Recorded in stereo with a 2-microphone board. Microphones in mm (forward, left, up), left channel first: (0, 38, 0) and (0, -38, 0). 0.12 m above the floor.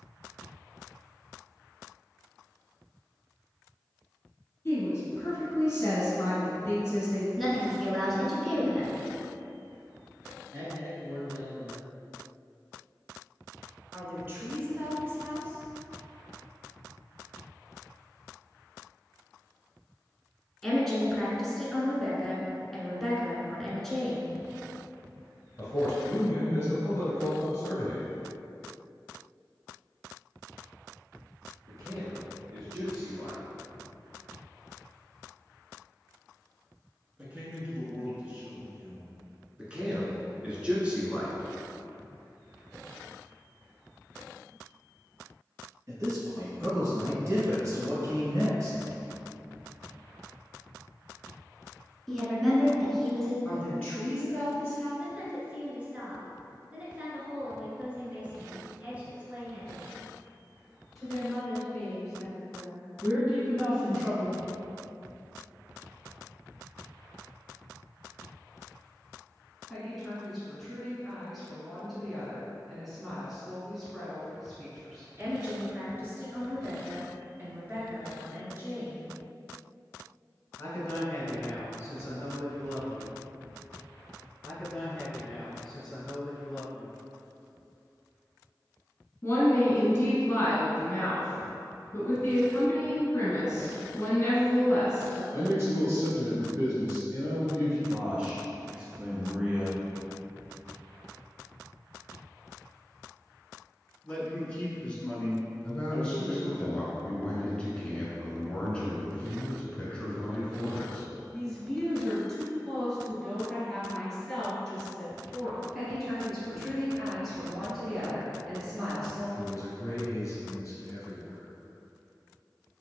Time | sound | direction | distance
4.7 | a woman speaking | 35° left (ahead or behind) | 1.2 m
7.4 | a woman speaking | centre (ahead or behind) | 1.5 m
10.5 | a man speaking | 30° right (ahead or behind) | 1.9 m
13.9 | a woman speaking | 30° right (ahead or behind) | 1.1 m
20.6 | a woman speaking | 5° left (ahead or behind) | 1.1 m
25.6 | a man speaking | 25° left (ahead or behind) | 1.3 m
31.7 | a man speaking | 55° right (ahead or behind) | 1.8 m
37.2 | a man speaking | 20° right (ahead or behind) | 1.4 m
39.6 | a man speaking | 15° right (ahead or behind) | 1.2 m
45.9 | a man speaking | 40° right (ahead or behind) | 1.7 m
52.1 | a woman speaking | 5° left (ahead or behind) | 1.1 m
53.5 | a woman speaking | 10° left (ahead or behind) | 1.4 m
55.0 | a woman speaking | 20° right (ahead or behind) | 1.6 m
61.0 | a woman speaking | 5° left (ahead or behind) | 1.3 m
63.0 | a woman speaking | 20° right (ahead or behind) | 1.2 m
69.7 | a woman speaking | centre (ahead or behind) | 1.4 m
75.2 | a woman speaking | 30° right (ahead or behind) | 1.7 m
80.6 | a man speaking | 25° left (ahead or behind) | 1.1 m
84.4 | a man speaking | centre (ahead or behind) | 1.9 m
89.2 | a woman speaking | 25° left (ahead or behind) | 1.3 m
95.3 | a man speaking | 35° right (ahead or behind) | 1.8 m
97.9 | a man speaking | 15° right (ahead or behind) | 1.1 m
104.0 | a man speaking | 15° left (ahead or behind) | 1.2 m
105.6 | a man speaking | 15° left (ahead or behind) | 1.4 m
111.3 | a woman speaking | 5° left (ahead or behind) | 1.6 m
115.7 | a woman speaking | centre (ahead or behind) | 1.9 m
119.3 | a man speaking | 40° left (ahead or behind) | 1.4 m